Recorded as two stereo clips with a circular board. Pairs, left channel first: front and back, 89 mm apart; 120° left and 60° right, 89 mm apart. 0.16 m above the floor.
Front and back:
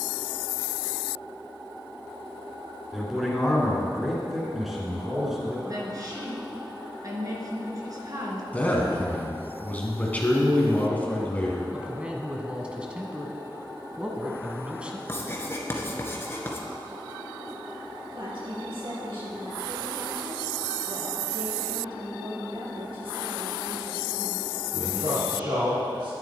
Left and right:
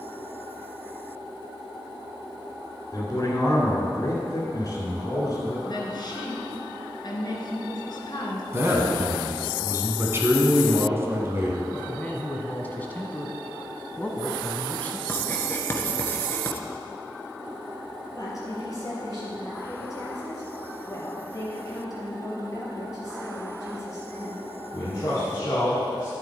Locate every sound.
2.9 s a man speaking: 90° left, 2.5 m
5.7 s a woman speaking: 145° left, 2 m
8.5 s a man speaking: 50° right, 1.7 m
11.7 s a man speaking: 130° left, 1.2 m
15.1 s writing: 55° left, 1.5 m
18.1 s a woman speaking: 170° left, 4 m
24.7 s a man speaking: 165° left, 3 m